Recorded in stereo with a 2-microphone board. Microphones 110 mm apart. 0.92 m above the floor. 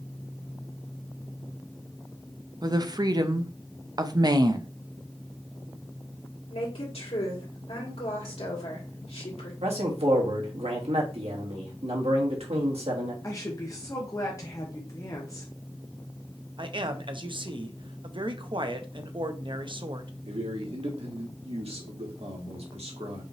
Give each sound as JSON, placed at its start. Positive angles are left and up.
{"t": 2.6, "sound": "a woman speaking", "side_deg": -40, "distance_m": 0.5}
{"t": 6.5, "sound": "a woman speaking", "side_deg": 65, "distance_m": 2.0}
{"t": 9.6, "sound": "a man speaking", "side_deg": -70, "distance_m": 1.4}
{"t": 13.2, "sound": "a woman speaking", "side_deg": 30, "distance_m": 0.9}
{"t": 16.6, "sound": "a man speaking", "side_deg": -50, "distance_m": 0.6}
{"t": 20.2, "sound": "a man speaking", "side_deg": -70, "distance_m": 1.5}